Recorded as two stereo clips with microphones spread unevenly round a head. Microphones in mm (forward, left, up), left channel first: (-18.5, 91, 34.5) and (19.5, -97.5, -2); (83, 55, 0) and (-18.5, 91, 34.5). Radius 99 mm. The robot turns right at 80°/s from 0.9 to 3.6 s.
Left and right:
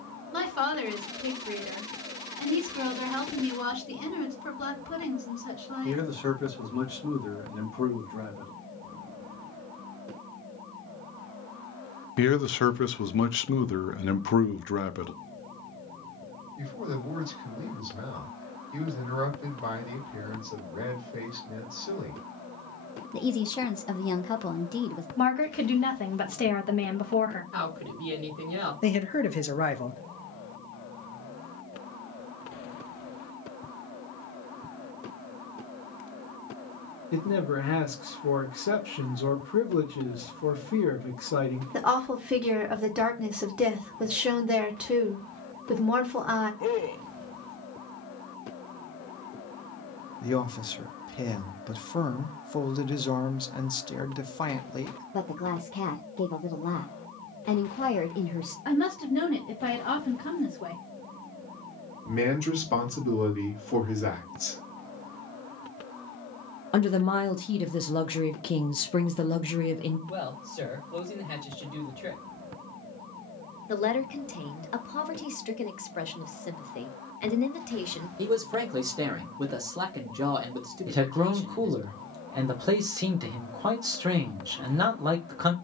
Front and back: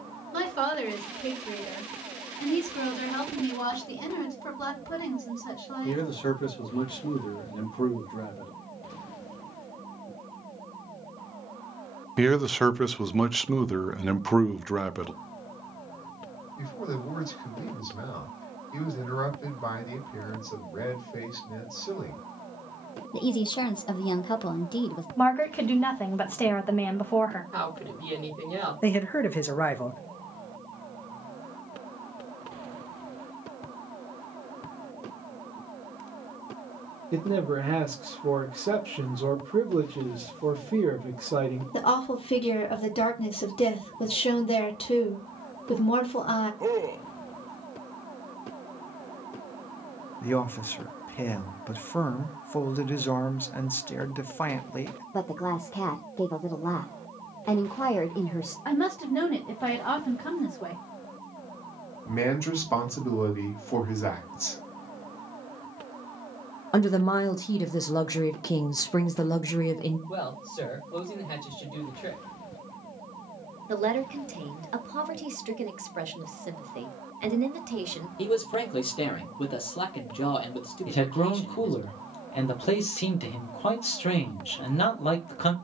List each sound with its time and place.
0.3 s a woman speaking: 170° right, 2.5 m; by 6.0 s 45° left, 2.5 m
5.8 s a man speaking: 30° left, 1.4 m
12.2 s a man speaking: 65° left, 0.6 m
16.6 s a man speaking: 40° left, 2.5 m
23.1 s a woman speaking: 35° left, 0.6 m
25.2 s a woman speaking: 55° left, 1.4 m
27.5 s a woman speaking: 95° left, 2 m
28.8 s a man speaking: 45° left, 0.8 m
37.1 s a man speaking: 110° left, 1.1 m
41.7 s a woman speaking: 5° left, 1.1 m
46.6 s a man speaking: 90° left, 0.7 m
50.2 s a man speaking: 30° left, 0.6 m
55.1 s a woman speaking: 55° left, 0.6 m
58.6 s a woman speaking: 50° left, 1.2 m
62.0 s a man speaking: 45° left, 2 m
66.7 s a woman speaking: 35° left, 0.7 m
70.1 s a man speaking: 45° left, 2.5 m
73.7 s a woman speaking: 155° left, 0.8 m
78.2 s a man speaking: 10° right, 1.0 m
80.9 s a man speaking: 10° right, 1.0 m